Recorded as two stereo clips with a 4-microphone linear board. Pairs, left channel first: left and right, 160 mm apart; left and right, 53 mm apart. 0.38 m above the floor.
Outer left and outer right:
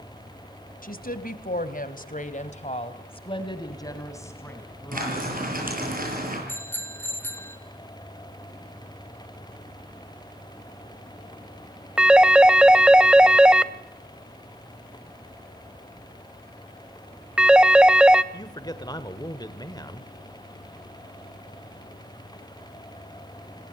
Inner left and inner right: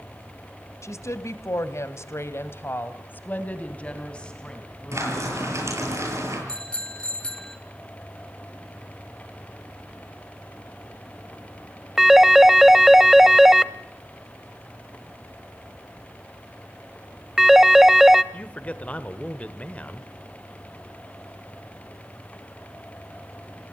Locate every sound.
0.8 s a woman speaking: 65° left (ahead or behind), 2 m; by 5.9 s 5° left (ahead or behind), 4 m
4.9 s frying: 65° right (ahead or behind), 8 m
6.5 s a bicycle bell: 15° left (ahead or behind), 3 m
12.0 s a phone ringing: 5° right (ahead or behind), 0.8 m
18.3 s a man speaking: 25° left (ahead or behind), 1.5 m